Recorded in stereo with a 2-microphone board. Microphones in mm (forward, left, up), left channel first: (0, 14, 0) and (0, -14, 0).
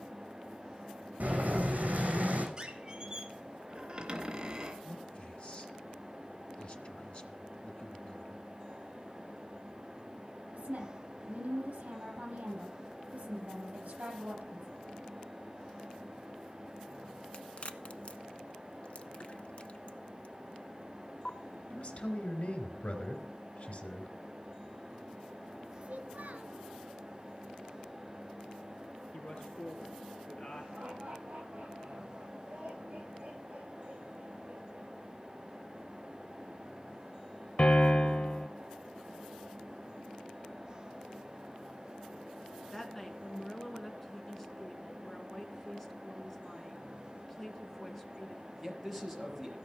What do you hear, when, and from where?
1.2 s boiling: 65° right (ahead or behind), 3.5 m
2.6 s a squeak: 30° right (ahead or behind), 2 m
4.8 s a man speaking: 45° left (ahead or behind), 2 m
10.5 s a woman speaking: 60° right (ahead or behind), 7.5 m
17.3 s a crack: 45° left (ahead or behind), 0.9 m
21.7 s a man speaking: 50° left (ahead or behind), 3 m
25.8 s a child speaking: 65° right (ahead or behind), 3 m
29.1 s a man speaking: 50° left (ahead or behind), 3.5 m
30.7 s laughter: 60° right (ahead or behind), 7 m
37.6 s a piano: 55° left (ahead or behind), 1.9 m
42.7 s a woman speaking: 15° left (ahead or behind), 2.5 m
48.6 s a man speaking: 5° left (ahead or behind), 4.5 m